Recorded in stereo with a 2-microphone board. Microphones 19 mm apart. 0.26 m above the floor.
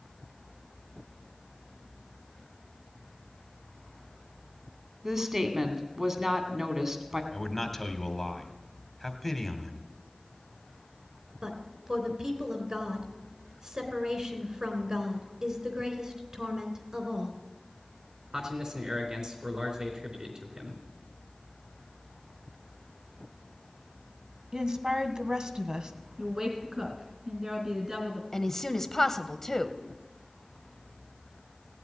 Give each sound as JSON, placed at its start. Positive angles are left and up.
{"t": 5.0, "sound": "a woman speaking", "side_deg": -25, "distance_m": 1.9}
{"t": 7.3, "sound": "a man speaking", "side_deg": 10, "distance_m": 1.6}
{"t": 11.4, "sound": "a woman speaking", "side_deg": -40, "distance_m": 3.5}
{"t": 18.3, "sound": "a man speaking", "side_deg": -45, "distance_m": 3.5}
{"t": 24.5, "sound": "a woman speaking", "side_deg": -50, "distance_m": 1.7}
{"t": 26.2, "sound": "a woman speaking", "side_deg": -30, "distance_m": 3.0}
{"t": 28.3, "sound": "a woman speaking", "side_deg": 25, "distance_m": 1.0}